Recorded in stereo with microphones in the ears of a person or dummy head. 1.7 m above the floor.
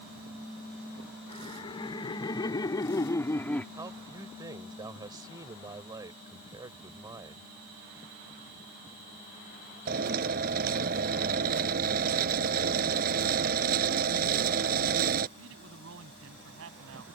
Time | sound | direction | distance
1.3 | laughter | 30° left (ahead or behind) | ?
3.8 | a man speaking | 20° right (ahead or behind) | ?
9.9 | a drill | 50° right (ahead or behind) | ?
15.4 | a man speaking | 75° right (ahead or behind) | ?